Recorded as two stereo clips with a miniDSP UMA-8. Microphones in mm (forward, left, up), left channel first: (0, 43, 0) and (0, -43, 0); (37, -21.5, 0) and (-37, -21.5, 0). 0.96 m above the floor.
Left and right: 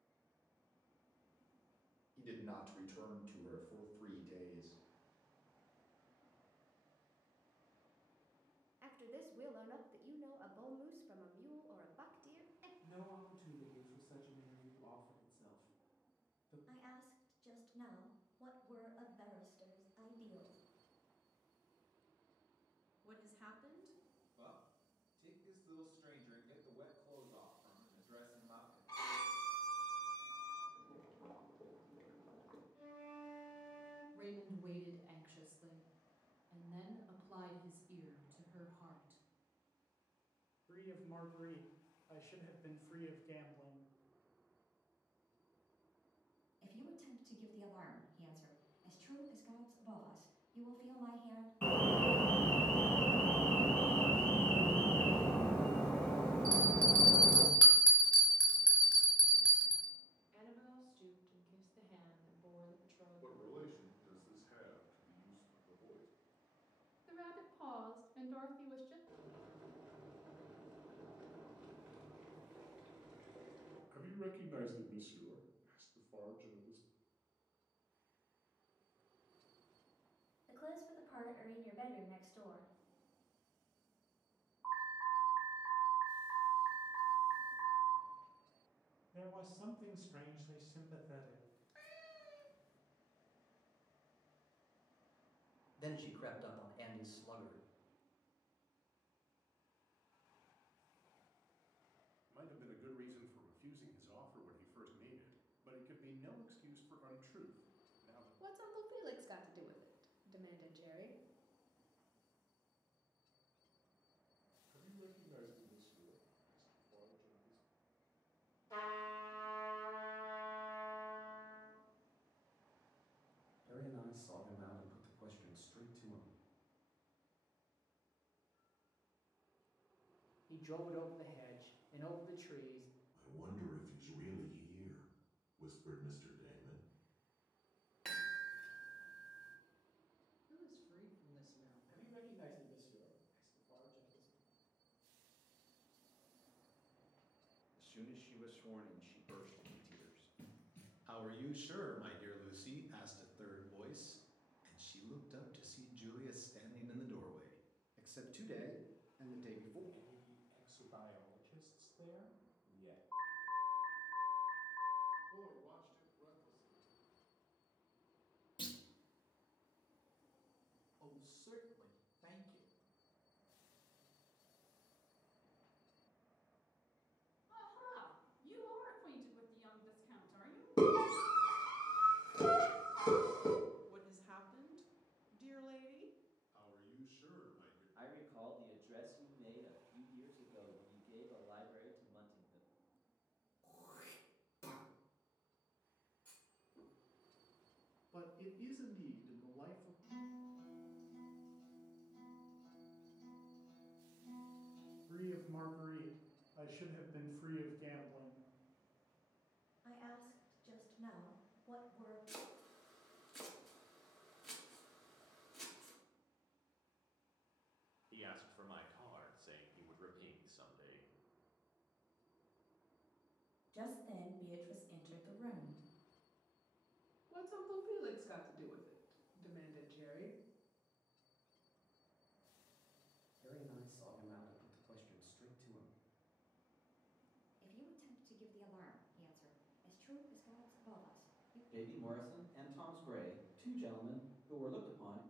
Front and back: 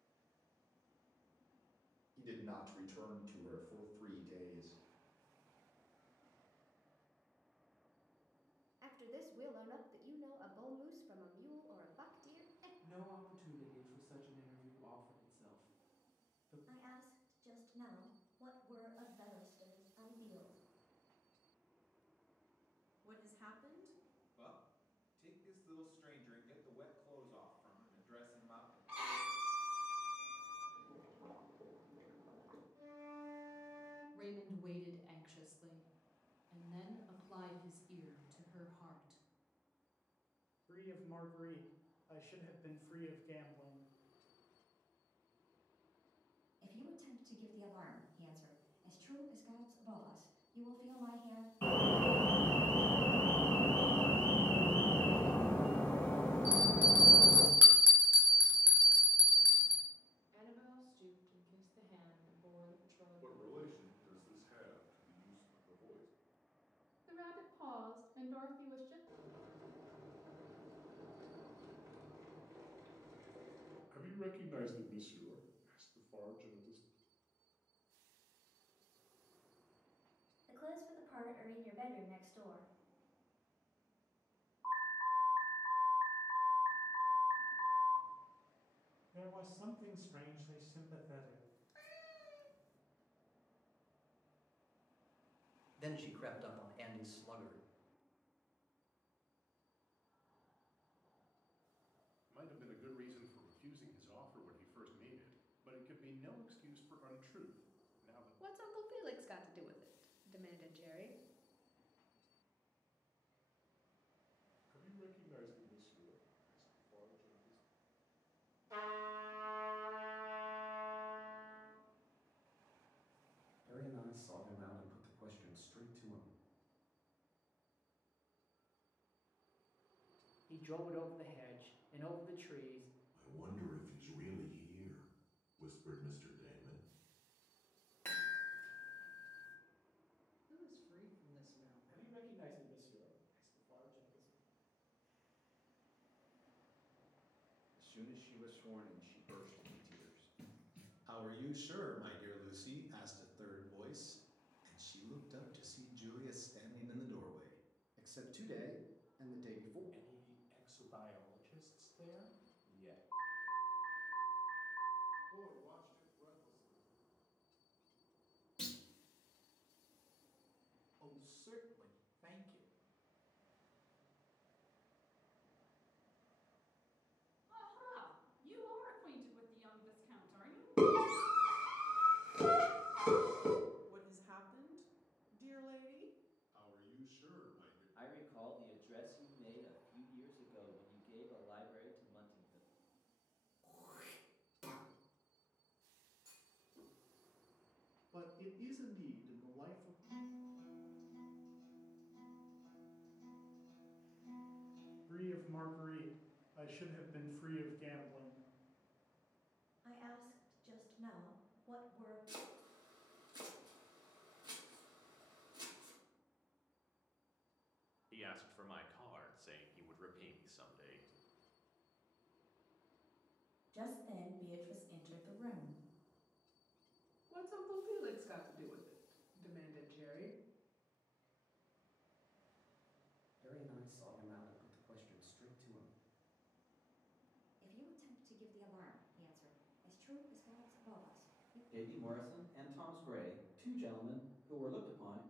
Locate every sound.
2.2 s a man speaking: 165° left, 2 m; by 4.8 s 145° left, 3.5 m
8.8 s a woman speaking: 150° right, 0.7 m
12.8 s a woman speaking: 105° left, 0.9 m
16.7 s a woman speaking: straight behind, 1.1 m
23.0 s a woman speaking: 165° right, 0.8 m
24.4 s a man speaking: 75° right, 0.8 m
28.9 s a violin: 120° left, 1.4 m
30.8 s boiling: 175° right, 0.9 m
32.8 s a flute: 160° right, 0.9 m
34.1 s a woman speaking: 105° right, 0.8 m
40.7 s a man speaking: 40° left, 0.8 m
46.6 s a woman speaking: 175° right, 1.9 m
51.6 s an alarm: 30° left, 1.6 m
56.5 s a bell: 150° left, 0.9 m
60.3 s a woman speaking: 170° right, 1.3 m
63.2 s a man speaking: 140° left, 1.4 m
67.1 s a woman speaking: straight behind, 0.6 m
69.1 s boiling: 165° right, 1.0 m
73.9 s a man speaking: 120° right, 0.8 m
80.5 s a woman speaking: 135° left, 1.7 m
84.6 s an alarm: 130° right, 0.8 m
89.1 s a man speaking: 170° right, 0.8 m
91.5 s a cat meowing: 15° left, 0.9 m
95.8 s a man speaking: 90° left, 0.8 m
102.3 s a man speaking: 120° right, 0.7 m
108.4 s a woman speaking: 105° right, 0.6 m
114.7 s a man speaking: 80° right, 0.7 m
118.7 s a trumpet: 140° left, 1.4 m
123.7 s a man speaking: 135° left, 1.7 m
130.5 s a man speaking: 60° left, 0.6 m
133.1 s a man speaking: 130° right, 0.9 m
138.1 s a chime: 10° left, 0.9 m
140.5 s a woman speaking: 130° left, 1.4 m
141.9 s a man speaking: 140° left, 1.3 m
147.8 s a man speaking: straight behind, 0.8 m
149.3 s running footsteps: 30° left, 1.1 m; by 150.9 s 130° left, 1.1 m
151.1 s a man speaking: 160° right, 0.7 m
158.0 s a man speaking: 160° right, 0.8 m
159.9 s a man speaking: 90° right, 1.0 m
163.1 s an alarm: 20° left, 0.9 m
165.3 s a man speaking: 165° right, 1.3 m
168.6 s a clunk: 80° left, 0.7 m
171.0 s a woman speaking: 125° left, 1.2 m
177.5 s a woman speaking: 115° left, 1.4 m
180.8 s a scream: 105° left, 1.1 m
183.9 s a woman speaking: 165° right, 0.6 m
186.5 s a man speaking: 145° left, 1.3 m
187.9 s a man speaking: 50° right, 0.9 m
193.6 s throat clearing: 95° left, 1.0 m
196.2 s a clunk: 160° left, 2 m
198.1 s a man speaking: 155° left, 1.1 m
200.0 s a guitar: straight behind, 1.9 m
205.1 s a man speaking: 80° right, 1.2 m
209.8 s a woman speaking: 125° left, 0.8 m
212.3 s chopping: straight behind, 0.8 m
218.1 s a man speaking: 90° right, 0.6 m
223.7 s a woman speaking: 135° left, 1.9 m
227.3 s a woman speaking: 125° left, 1.5 m
233.4 s a man speaking: 140° left, 0.8 m
237.6 s a woman speaking: 155° left, 1.0 m
241.7 s a man speaking: 160° left, 2 m